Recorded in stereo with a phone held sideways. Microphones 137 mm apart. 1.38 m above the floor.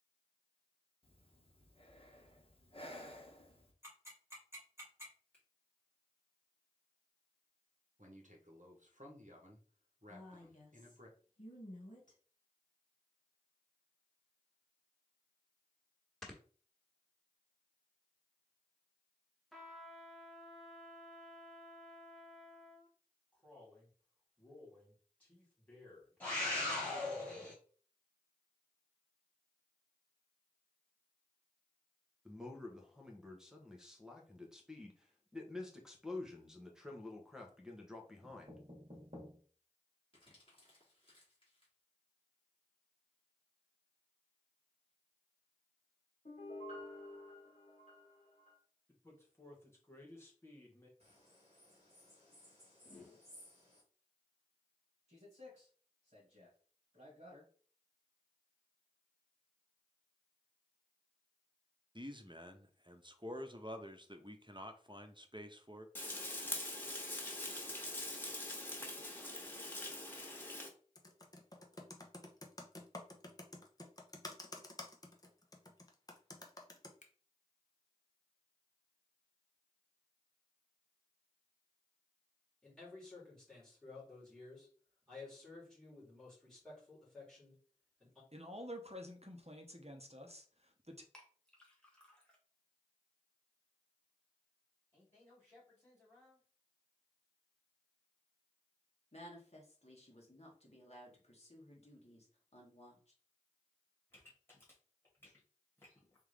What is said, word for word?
When you take the loaves from the oven, wrap ah, them yes. in a brick. You know it. Crawling, rolling, teeth bared. The motor of the Hummingbird suddenly slackened its speed. It missed explosions, and the trim little craft began to drop behind. It puts forth its greatest speed. She's at six, said Jeff, but I've got her. These men, and scores of others that we cannot find space for, in every circumstance throughout those years, I have served you with the most respectful affection, and in all their present complaints against us, the t- Ain't they no Shepherdsons around? Manifestly, she was not to be allowed to pursue her duties unwatched.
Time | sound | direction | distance
1.0 | breathing | 45° left (ahead or behind) | 0.9 m
3.8 | ticking | 20° right (ahead or behind) | 2.5 m
5.3 | a finger snap | 10° left (ahead or behind) | 2.5 m
8.0 | a man speaking | 65° right (ahead or behind) | 1.1 m
10.1 | a woman speaking | 70° left (ahead or behind) | 1.8 m
16.2 | snoring | 5° left (ahead or behind) | 1.1 m
19.5 | a trumpet | centre (ahead or behind) | 1.5 m
23.3 | a man speaking | 10° left (ahead or behind) | 3 m
26.2 | a scream | 10° left (ahead or behind) | 1.8 m
32.2 | a man speaking | 5° right (ahead or behind) | 1.1 m
38.2 | knocking | 50° right (ahead or behind) | 1.8 m
40.1 | crumpling | 40° left (ahead or behind) | 2 m
46.2 | a piano | 60° left (ahead or behind) | 1.7 m
48.9 | a man speaking | 20° left (ahead or behind) | 1.6 m
51.0 | a bird | 50° right (ahead or behind) | 1.9 m
52.8 | a whoosh | 15° left (ahead or behind) | 3 m
55.1 | a man speaking | 60° right (ahead or behind) | 1.8 m
62.0 | a man speaking | 35° right (ahead or behind) | 0.6 m
66.0 | frying | 15° left (ahead or behind) | 0.8 m
71.0 | typing on a keyboard | 25° left (ahead or behind) | 0.7 m
77.0 | a finger snap | 70° left (ahead or behind) | 0.8 m
82.6 | a man speaking | 5° left (ahead or behind) | 3 m
88.3 | a man speaking | 50° right (ahead or behind) | 0.7 m
91.1 | a clink | 5° left (ahead or behind) | 1.1 m
94.9 | a man speaking | 15° left (ahead or behind) | 2.5 m
99.1 | a woman speaking | 50° left (ahead or behind) | 1.5 m
104.1 | a pop | 15° left (ahead or behind) | 1.9 m